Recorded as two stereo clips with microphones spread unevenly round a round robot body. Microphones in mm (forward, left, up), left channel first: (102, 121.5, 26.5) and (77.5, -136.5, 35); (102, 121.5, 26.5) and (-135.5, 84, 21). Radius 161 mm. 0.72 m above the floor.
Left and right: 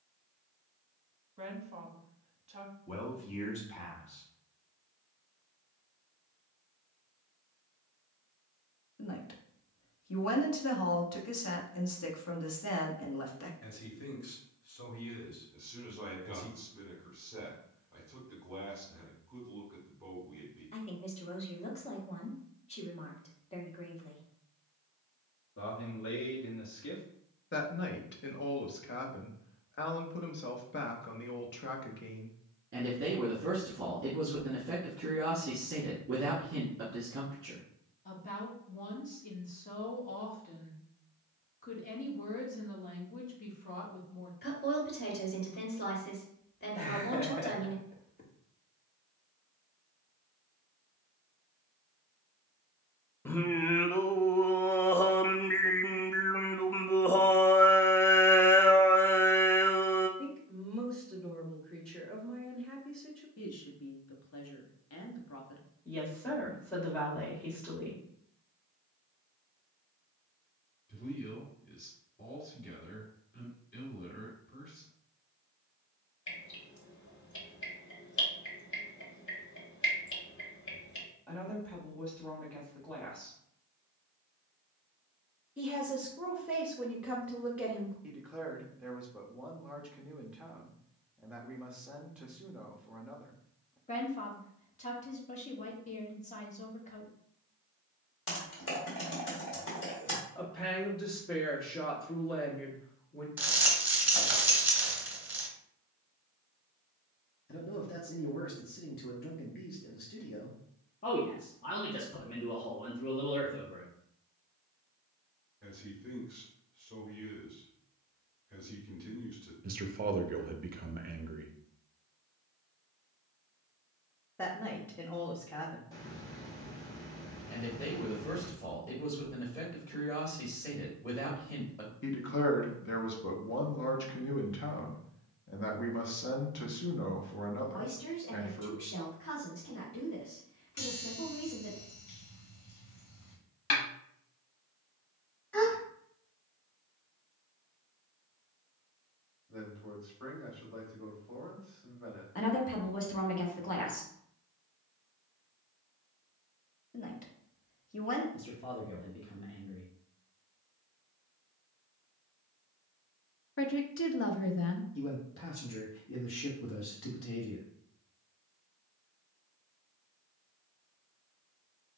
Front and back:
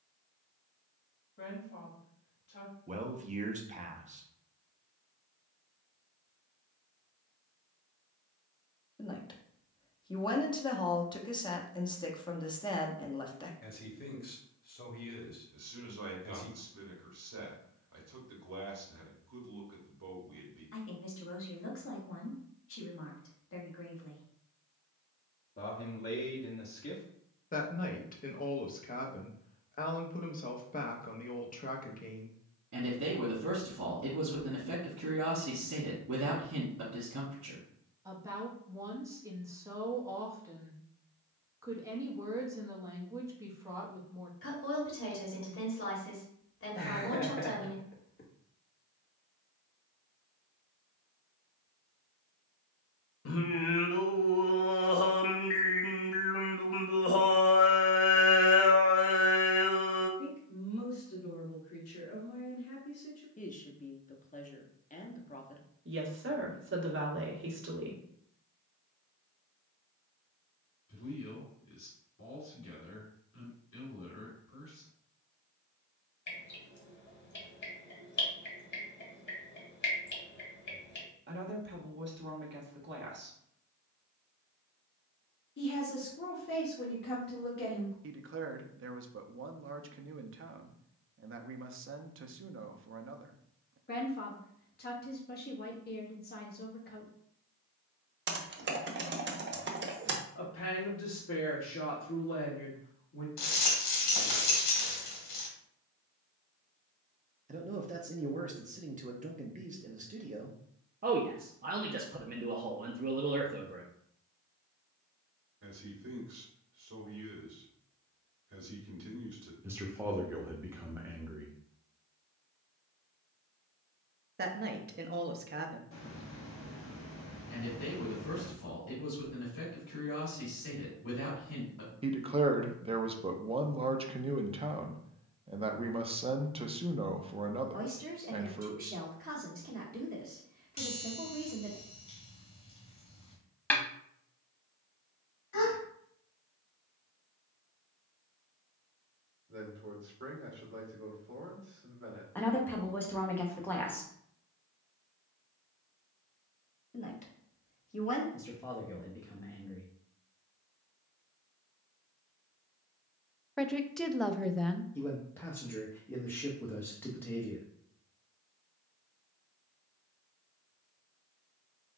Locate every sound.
1.4 s a woman speaking: 35° right, 1.1 m
2.9 s a man speaking: 140° left, 0.8 m
9.0 s a woman speaking: 80° left, 1.0 m
13.6 s a man speaking: 60° left, 1.5 m
15.5 s a man speaking: straight behind, 1.6 m
20.7 s a woman speaking: 25° left, 1.4 m
25.6 s a man speaking: 55° left, 1.2 m
27.5 s a woman speaking: 55° left, 1.0 m
32.7 s a man speaking: 150° right, 1.2 m
38.0 s a woman speaking: 120° left, 1.2 m
44.4 s a woman speaking: 35° left, 1.9 m
46.8 s laughter: 40° left, 1.3 m
53.2 s singing: 5° left, 0.6 m
60.2 s a woman speaking: straight ahead, 1.2 m
63.4 s a woman speaking: 65° left, 1.1 m
65.8 s a woman speaking: 165° left, 1.6 m
70.9 s a man speaking: 30° left, 2.5 m
76.3 s dripping: 45° left, 1.8 m
81.3 s a woman speaking: 165° left, 1.5 m
85.6 s a woman speaking: 10° right, 1.1 m
88.0 s a man speaking: 175° left, 0.6 m
93.9 s a woman speaking: 35° left, 1.3 m
98.3 s typing on a keyboard: 140° left, 0.9 m
100.3 s a woman speaking: 35° left, 1.4 m
103.4 s a rattle: 15° right, 1.9 m
107.5 s a man speaking: 135° left, 0.8 m
111.0 s a man speaking: 140° left, 0.7 m
115.6 s a man speaking: 170° left, 1.7 m
119.6 s a man speaking: 100° right, 0.6 m
124.4 s a woman speaking: 160° left, 0.7 m
125.9 s a hiss: 10° left, 1.5 m
127.5 s a man speaking: 10° left, 2 m
132.0 s a man speaking: 125° left, 0.8 m
137.7 s a woman speaking: 135° left, 1.5 m
140.8 s a chime: 75° left, 1.4 m
143.7 s a snare drum: 90° left, 0.9 m
145.5 s a gasp: straight ahead, 1.7 m
149.5 s a man speaking: 175° left, 1.6 m
152.3 s a woman speaking: 85° left, 0.9 m
156.9 s a woman speaking: 50° left, 1.1 m
158.3 s a man speaking: 75° left, 0.8 m
163.6 s a woman speaking: 100° left, 0.7 m
164.9 s a man speaking: 90° left, 0.9 m